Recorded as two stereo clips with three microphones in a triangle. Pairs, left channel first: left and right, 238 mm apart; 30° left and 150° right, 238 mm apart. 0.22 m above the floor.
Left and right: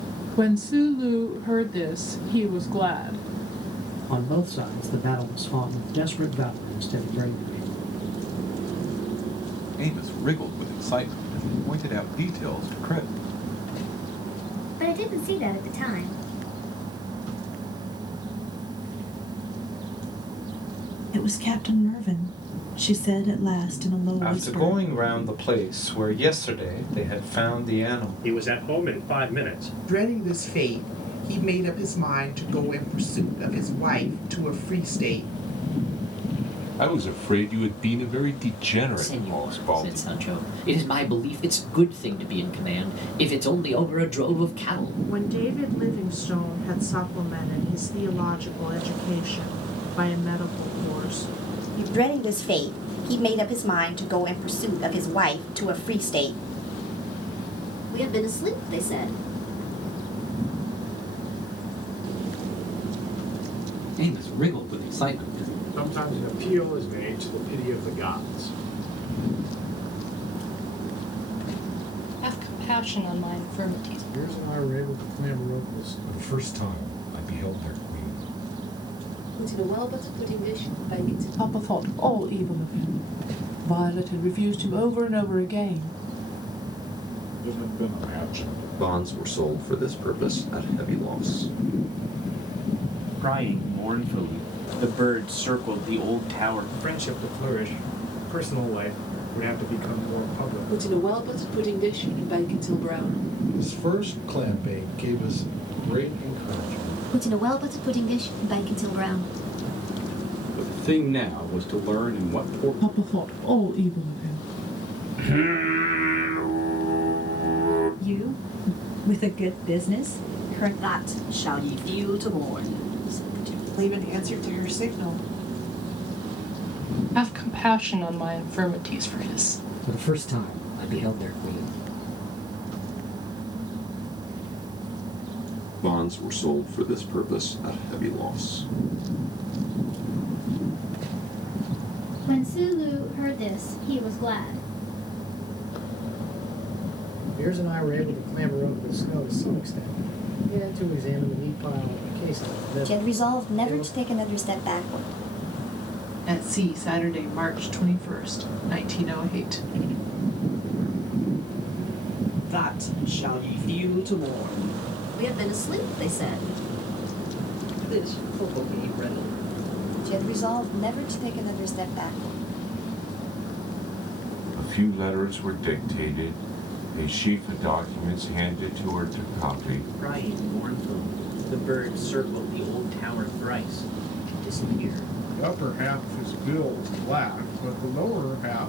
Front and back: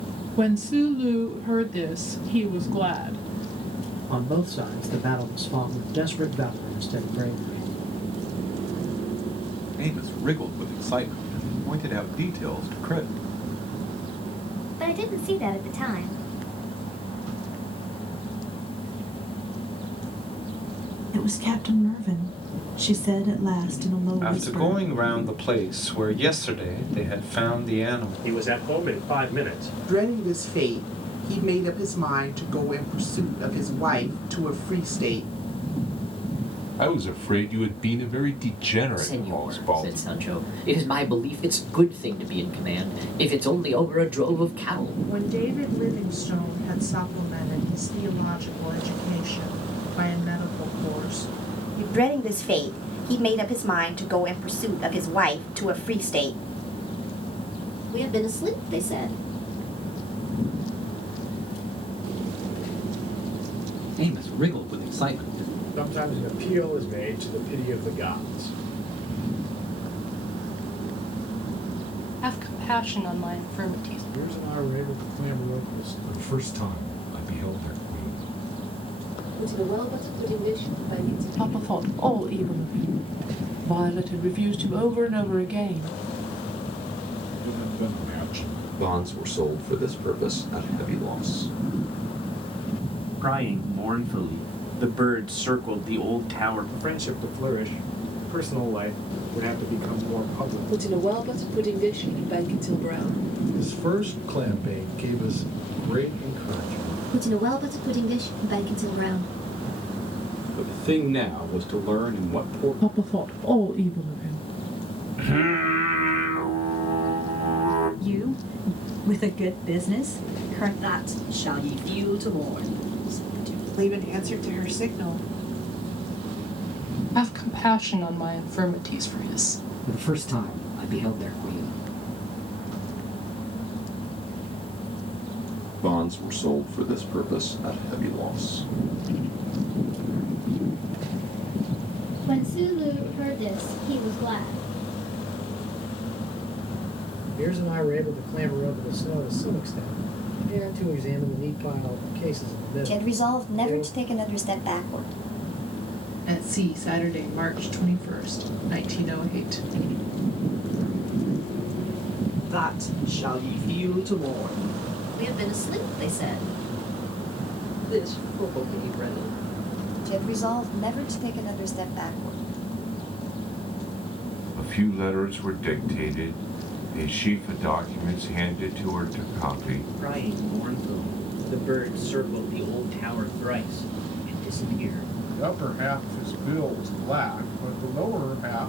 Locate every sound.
0.4 s a woman speaking: 140° right, 1.1 m
4.1 s a man speaking: 150° left, 2.5 m
9.8 s a man speaking: 145° left, 1.0 m
14.8 s a woman speaking: 125° left, 1.7 m
21.1 s a woman speaking: 135° left, 1.7 m
24.2 s a man speaking: 115° left, 1.6 m
28.2 s a man speaking: 135° left, 3 m
29.9 s a woman speaking: 135° left, 2 m
36.8 s a man speaking: 70° left, 1.1 m
39.0 s a man speaking: 130° left, 1.6 m
45.1 s a woman speaking: 170° left, 2.5 m
51.9 s a woman speaking: 100° left, 1.0 m
57.9 s a woman speaking: 155° left, 3 m
64.0 s a man speaking: 155° left, 1.7 m
65.8 s a man speaking: 160° left, 3.5 m
72.2 s a woman speaking: 105° left, 1.0 m
74.1 s a man speaking: 95° right, 1.8 m
76.1 s a man speaking: 120° right, 1.7 m
79.4 s a woman speaking: 140° left, 3 m
81.4 s a woman speaking: 135° left, 1.2 m
87.4 s a man speaking: 160° right, 1.6 m
88.8 s a man speaking: 165° left, 3 m
93.2 s a man speaking: 115° right, 1.2 m
96.7 s a man speaking: 140° left, 2 m
100.7 s a woman speaking: 165° left, 3 m
103.5 s a man speaking: 120° right, 1.8 m
107.1 s a woman speaking: straight behind, 2.0 m
110.6 s a man speaking: 150° left, 2.5 m
112.8 s a woman speaking: 125° left, 2.5 m
115.2 s singing: 105° right, 1.8 m
118.0 s a woman speaking: 125° left, 1.5 m
120.8 s a woman speaking: 170° left, 1.9 m
123.8 s a woman speaking: 130° right, 1.6 m
127.2 s a woman speaking: 15° right, 1.1 m
129.9 s a man speaking: 125° left, 2 m
135.8 s a man speaking: 130° left, 2.5 m
142.3 s a woman speaking: 150° left, 1.9 m
147.4 s a man speaking: 165° left, 3.5 m
152.8 s a woman speaking: 60° left, 1.1 m
156.3 s a woman speaking: 175° right, 2 m
162.5 s a woman speaking: 135° left, 1.6 m
165.2 s a woman speaking: 165° left, 2.5 m
167.9 s a man speaking: 135° left, 3 m
170.1 s a woman speaking: 70° left, 0.9 m
174.6 s a man speaking: 40° right, 1.6 m
180.0 s a man speaking: 165° left, 3 m
185.3 s a man speaking: 140° left, 3 m